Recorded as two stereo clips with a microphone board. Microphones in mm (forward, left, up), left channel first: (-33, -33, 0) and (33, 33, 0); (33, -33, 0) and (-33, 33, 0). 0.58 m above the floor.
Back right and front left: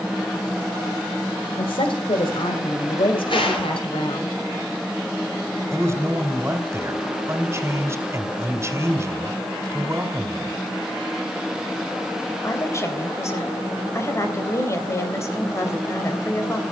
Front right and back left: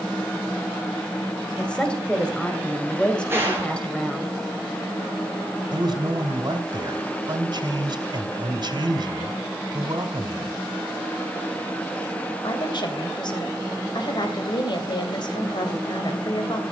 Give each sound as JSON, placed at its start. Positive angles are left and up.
{"t": 1.6, "sound": "a woman speaking", "azimuth_deg": -125, "distance_m": 2.5}
{"t": 3.3, "sound": "a gunshot", "azimuth_deg": -160, "distance_m": 8.5}
{"t": 5.7, "sound": "a man speaking", "azimuth_deg": 105, "distance_m": 2.5}
{"t": 12.4, "sound": "a woman speaking", "azimuth_deg": -75, "distance_m": 3.0}